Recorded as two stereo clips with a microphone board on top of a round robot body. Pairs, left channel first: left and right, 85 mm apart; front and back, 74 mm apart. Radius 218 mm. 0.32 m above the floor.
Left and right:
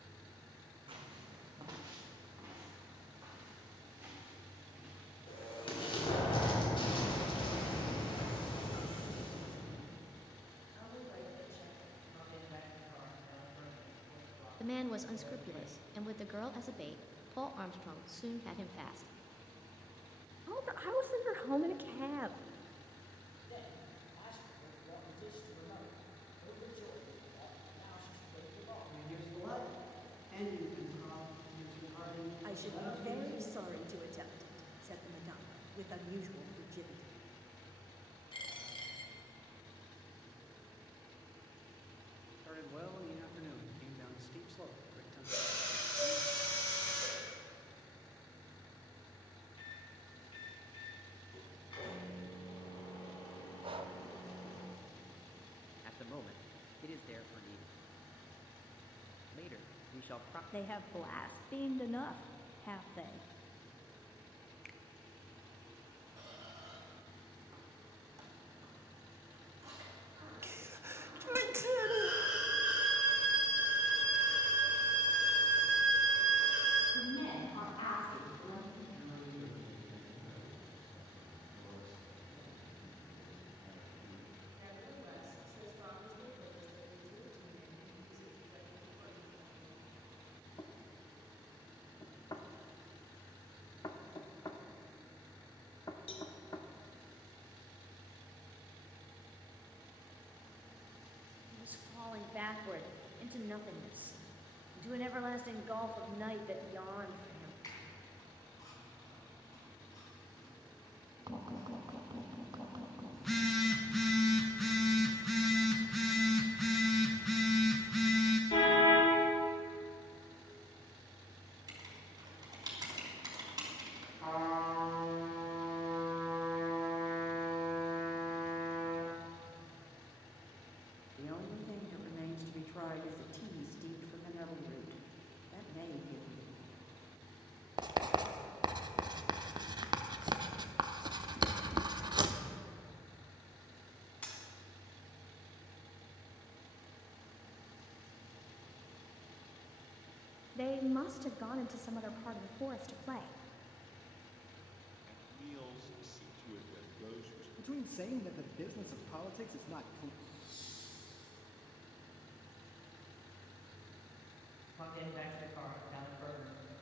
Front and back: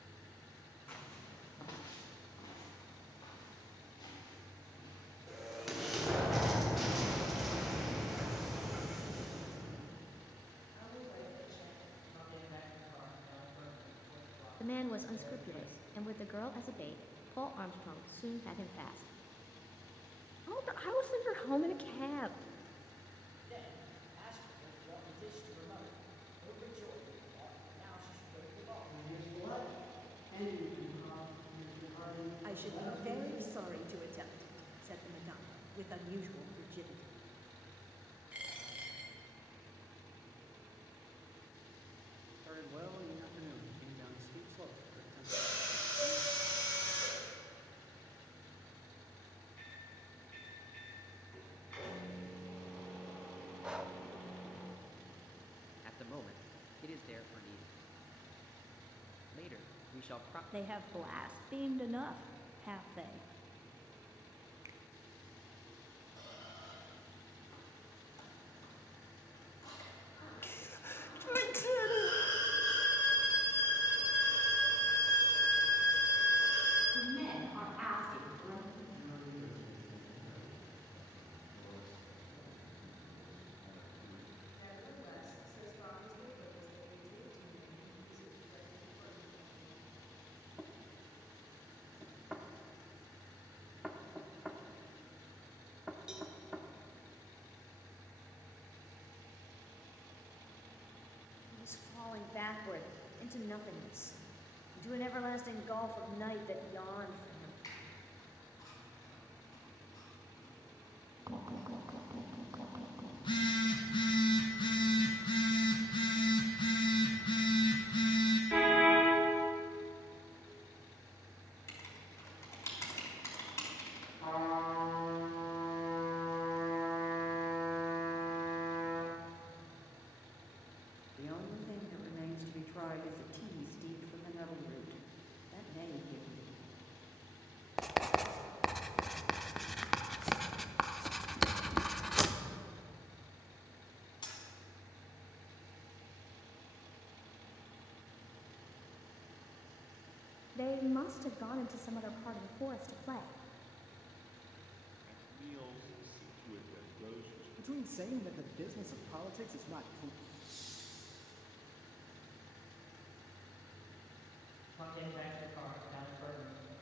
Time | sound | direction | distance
0.9 | footsteps | 65° right | 1.5 m
5.3 | an explosion | 90° left | 3 m
10.8 | a woman speaking | 25° left | 4 m
12.1 | a man speaking | 35° left | 6.5 m
14.6 | a woman speaking | straight ahead | 0.9 m
20.5 | a woman speaking | 55° right | 0.9 m
23.5 | a man speaking | 105° left | 3 m
28.9 | a man speaking | 5° left | 4.5 m
32.4 | a woman speaking | 130° right | 1.7 m
38.3 | a dropped coin | 110° left | 1.8 m
42.4 | a man speaking | 175° left | 1.5 m
45.2 | a drill | 25° left | 6.5 m
49.6 | a microwave | 75° left | 4.5 m
53.6 | breathing | 100° right | 0.8 m
55.8 | a man speaking | 55° left | 0.9 m
60.5 | a woman speaking | 130° left | 0.9 m
64.7 | a finger snap | 175° left | 0.8 m
66.2 | a squeak | 40° right | 3.5 m
70.4 | a sneeze | 45° right | 1.0 m
71.8 | a violin | 15° right | 5 m
76.9 | a woman speaking | 95° left | 6.5 m
78.7 | a man speaking | 15° left | 4.5 m
84.5 | a woman speaking | 35° right | 4.5 m
90.6 | knocking | 95° left | 1.4 m
96.1 | a cowbell | 100° left | 0.9 m
101.5 | a woman speaking | 30° right | 1.4 m
107.6 | a squeak | 40° left | 3.5 m
111.3 | tapping | 130° right | 3 m
113.1 | a phone buzzing | straight ahead | 1.3 m
118.5 | a car horn | 90° left | 4.5 m
121.7 | writing | 45° right | 3 m
124.2 | a trumpet | 5° left | 4.5 m
131.2 | a woman speaking | 45° left | 1.8 m
137.8 | writing | 85° right | 1.0 m
144.2 | a dropped coin | 15° left | 1.9 m
150.6 | a woman speaking | straight ahead | 0.9 m
155.1 | a man speaking | 170° right | 1.6 m
157.6 | a man speaking | 150° left | 1.0 m
160.2 | laughter | 90° left | 2.5 m
164.8 | a man speaking | 30° left | 3.5 m